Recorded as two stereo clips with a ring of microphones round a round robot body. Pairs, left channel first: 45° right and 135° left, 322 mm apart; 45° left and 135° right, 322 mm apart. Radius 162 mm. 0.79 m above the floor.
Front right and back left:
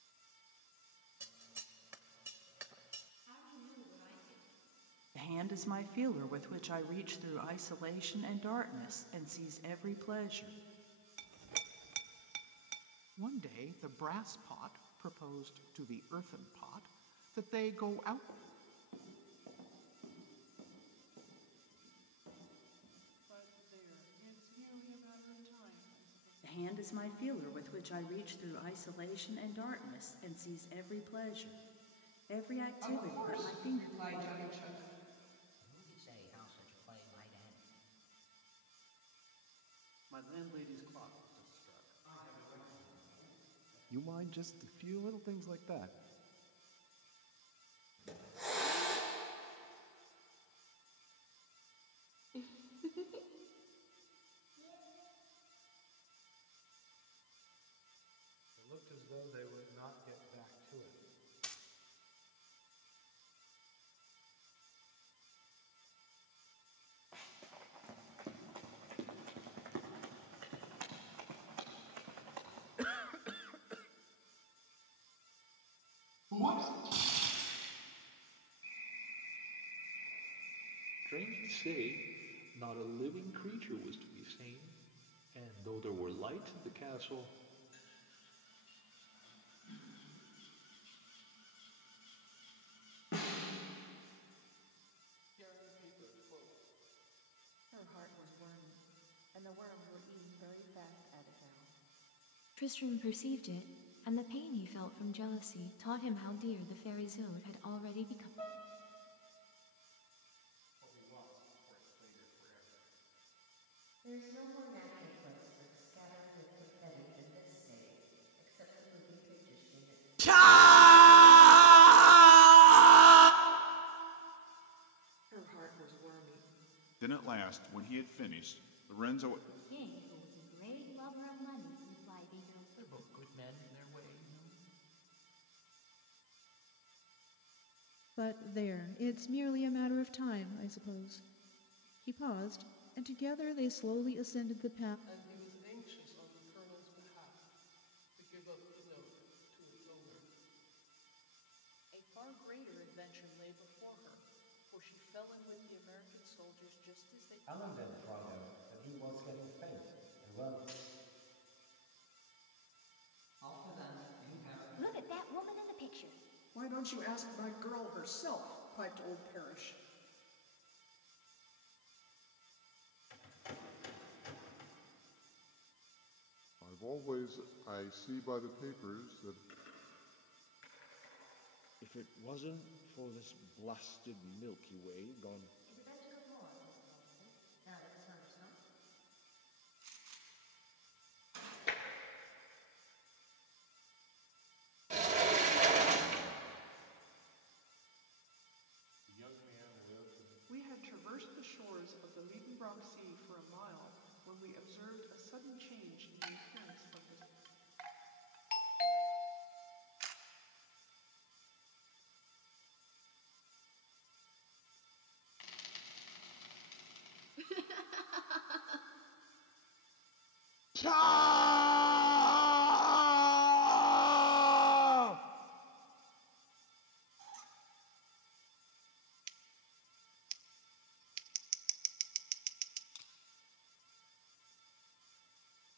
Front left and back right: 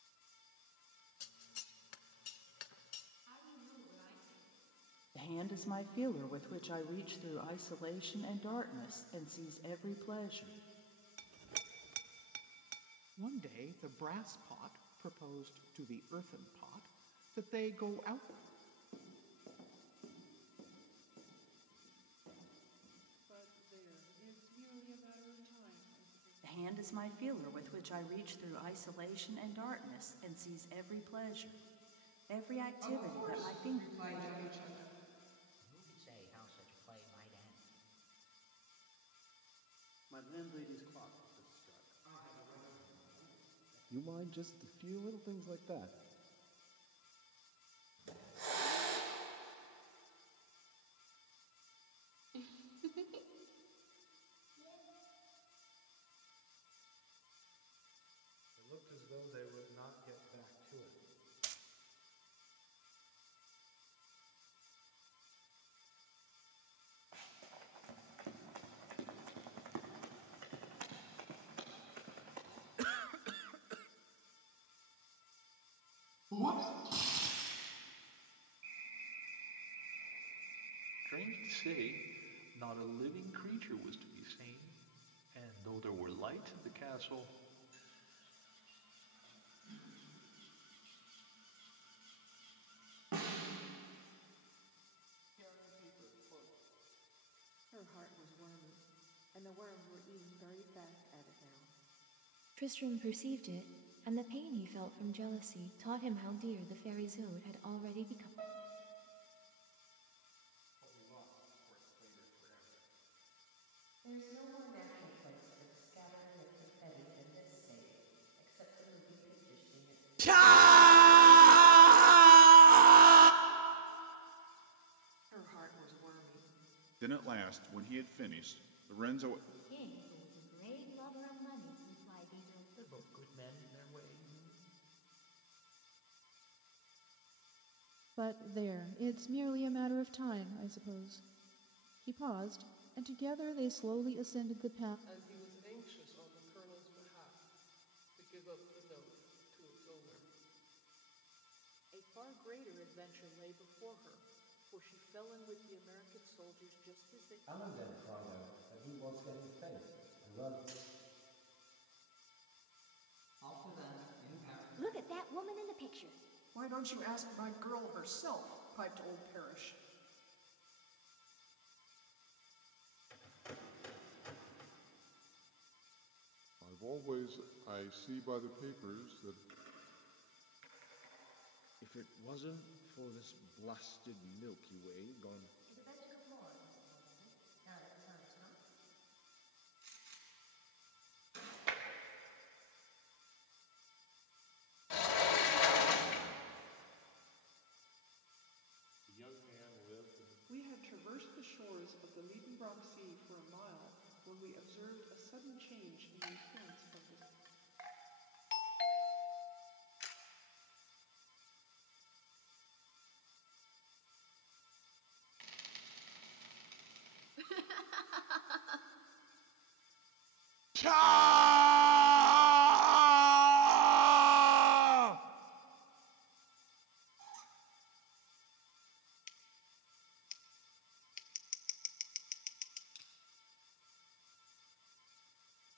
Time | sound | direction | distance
1.2 | scissors | 55° left | 0.6 m
3.3 | a woman speaking | 155° right | 8.5 m
5.2 | a woman speaking | 120° left | 1.1 m
11.2 | a clink | 175° left | 0.8 m
13.2 | a woman speaking | 165° left | 0.6 m
18.3 | footsteps | 165° left | 5 m
23.3 | a woman speaking | 160° left | 2 m
26.4 | a woman speaking | 105° right | 1.4 m
32.8 | a woman speaking | 160° left | 8 m
35.6 | a man speaking | 50° right | 4 m
40.1 | a man speaking | 125° left | 1.9 m
42.0 | a man speaking | 85° right | 9.5 m
43.9 | a man speaking | 150° left | 0.7 m
48.0 | a hiss | 135° right | 5 m
52.3 | a giggle | 130° right | 1.4 m
54.6 | a child speaking | 170° right | 6 m
58.6 | a man speaking | straight behind | 2.5 m
61.4 | a dropped coin | 130° right | 0.8 m
67.1 | running footsteps | 135° right | 4 m
72.8 | a cough | 140° right | 0.6 m
76.3 | breaking glass | 145° left | 4 m
78.6 | an alarm | 125° right | 6 m
81.0 | a man speaking | 155° right | 1.5 m
87.7 | a bird | 95° right | 5.5 m
93.1 | a snare drum | 105° right | 8.5 m
95.4 | tearing paper | 50° right | 3.5 m
97.7 | a woman speaking | 135° left | 1.6 m
102.6 | a woman speaking | 75° right | 1.1 m
108.4 | a piano | 120° right | 5.5 m
110.8 | a man speaking | straight behind | 5.5 m
114.0 | a woman speaking | 165° right | 4.5 m
120.2 | a scream | 165° left | 1.1 m
125.3 | a woman speaking | 160° right | 2.5 m
127.0 | a man speaking | 80° right | 0.8 m
129.5 | a woman speaking | straight ahead | 3 m
132.8 | a woman speaking | 35° right | 2.5 m
138.2 | a woman speaking | 70° right | 0.6 m
145.1 | a woman speaking | 45° right | 4 m
151.9 | a woman speaking | 50° right | 1.8 m
157.5 | a man speaking | 150° left | 5.5 m
160.7 | a dropped coin | 130° right | 5 m
163.4 | a man speaking | straight behind | 9 m
164.8 | a woman speaking | 45° right | 1.5 m
166.6 | a woman speaking | 105° right | 1.9 m
173.1 | a rattle | 40° right | 4 m
176.6 | a man speaking | 105° right | 0.7 m
179.5 | typing on a keyboard | 95° right | 8 m
181.8 | a man speaking | 10° left | 0.8 m
185.7 | a woman speaking | 90° right | 6.5 m
189.8 | a gunshot | 165° left | 4.5 m
191.7 | tapping | 105° right | 2 m
194.9 | a sliding door | 65° left | 1.3 m
199.1 | a man speaking | 135° left | 2.5 m
200.5 | a woman speaking | 155° left | 2 m
206.2 | a chime | 145° left | 1.8 m
208.5 | a doorbell | 5° left | 1.0 m
210.0 | a camera shutter | 105° left | 1.2 m
215.4 | frying | 75° right | 3.5 m
217.4 | laughter | 155° right | 1.4 m
220.8 | a scream | 120° right | 0.7 m
227.2 | a squeak | 175° right | 1.8 m
229.3 | scissors | 105° left | 0.6 m
232.9 | crushing | 15° right | 1.9 m